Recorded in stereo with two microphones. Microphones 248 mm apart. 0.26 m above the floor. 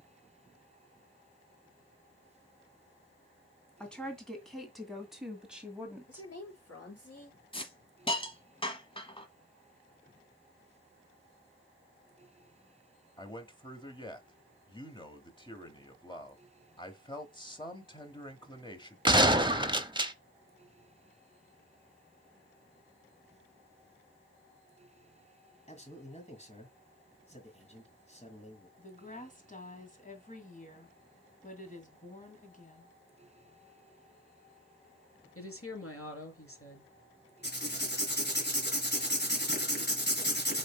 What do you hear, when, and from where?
3.8 s a woman speaking: 5° left (ahead or behind), 2.5 m; by 6.3 s 10° right (ahead or behind), 1.7 m
6.1 s a woman speaking: 75° left (ahead or behind), 4 m
7.5 s a hiss: 20° left (ahead or behind), 1.1 m
13.2 s a man speaking: 20° left (ahead or behind), 1.2 m
19.1 s a gunshot: 20° right (ahead or behind), 0.7 m
25.7 s a man speaking: 25° left (ahead or behind), 2 m
28.8 s a woman speaking: 30° left (ahead or behind), 2.5 m
35.4 s a woman speaking: 65° left (ahead or behind), 4 m
37.4 s writing: 45° left (ahead or behind), 2.5 m